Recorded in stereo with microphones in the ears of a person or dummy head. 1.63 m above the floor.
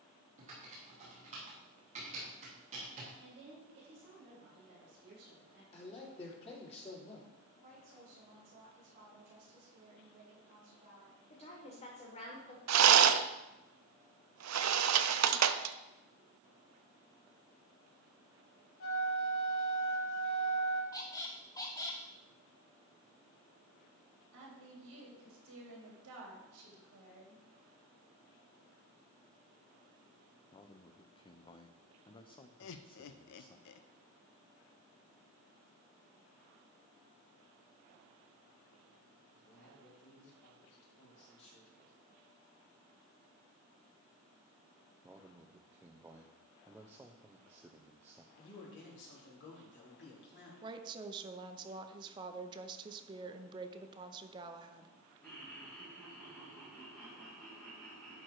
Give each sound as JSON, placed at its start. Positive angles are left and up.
{"t": 0.4, "sound": "typing on a keyboard", "side_deg": -30, "distance_m": 3.0}
{"t": 3.2, "sound": "a woman speaking", "side_deg": -45, "distance_m": 5.0}
{"t": 5.7, "sound": "a man speaking", "side_deg": 40, "distance_m": 3.0}
{"t": 7.6, "sound": "a woman speaking", "side_deg": -35, "distance_m": 4.0}
{"t": 11.3, "sound": "a woman speaking", "side_deg": 25, "distance_m": 2.5}
{"t": 12.7, "sound": "a rattle", "side_deg": -65, "distance_m": 0.5}
{"t": 18.8, "sound": "a flute", "side_deg": 85, "distance_m": 1.4}
{"t": 20.9, "sound": "a squeak", "side_deg": 20, "distance_m": 1.0}
{"t": 24.3, "sound": "a woman speaking", "side_deg": -80, "distance_m": 3.0}
{"t": 30.5, "sound": "a man speaking", "side_deg": 20, "distance_m": 0.7}
{"t": 32.6, "sound": "laughter", "side_deg": 55, "distance_m": 0.7}
{"t": 39.3, "sound": "a man speaking", "side_deg": 75, "distance_m": 4.5}
{"t": 45.0, "sound": "a man speaking", "side_deg": -15, "distance_m": 0.5}
{"t": 48.4, "sound": "a man speaking", "side_deg": 70, "distance_m": 3.5}
{"t": 50.6, "sound": "a woman speaking", "side_deg": -20, "distance_m": 0.8}
{"t": 55.2, "sound": "laughter", "side_deg": -5, "distance_m": 2.5}